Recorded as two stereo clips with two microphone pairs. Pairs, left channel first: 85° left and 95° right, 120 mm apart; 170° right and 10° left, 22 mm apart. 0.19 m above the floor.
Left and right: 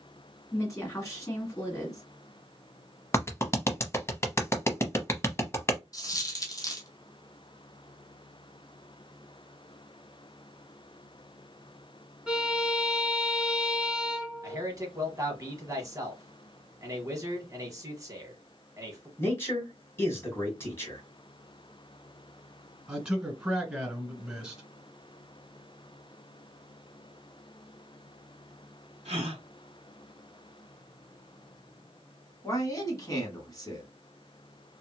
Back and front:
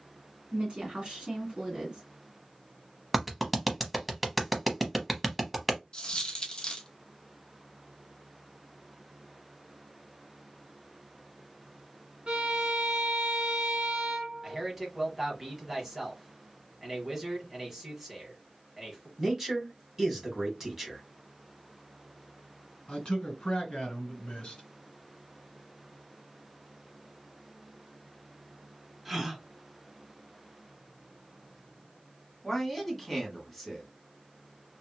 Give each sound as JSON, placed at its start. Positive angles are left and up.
{"t": 0.5, "sound": "a woman speaking", "azimuth_deg": 20, "distance_m": 1.9}
{"t": 3.1, "sound": "a clap", "azimuth_deg": 100, "distance_m": 0.8}
{"t": 5.9, "sound": "a dropped coin", "azimuth_deg": 145, "distance_m": 0.9}
{"t": 12.3, "sound": "a violin", "azimuth_deg": -15, "distance_m": 1.4}
{"t": 14.4, "sound": "a man speaking", "azimuth_deg": -75, "distance_m": 1.2}
{"t": 19.2, "sound": "a man speaking", "azimuth_deg": 70, "distance_m": 1.7}
{"t": 22.9, "sound": "a man speaking", "azimuth_deg": -175, "distance_m": 1.6}
{"t": 29.1, "sound": "a gasp", "azimuth_deg": -70, "distance_m": 1.3}
{"t": 32.4, "sound": "a man speaking", "azimuth_deg": 105, "distance_m": 1.4}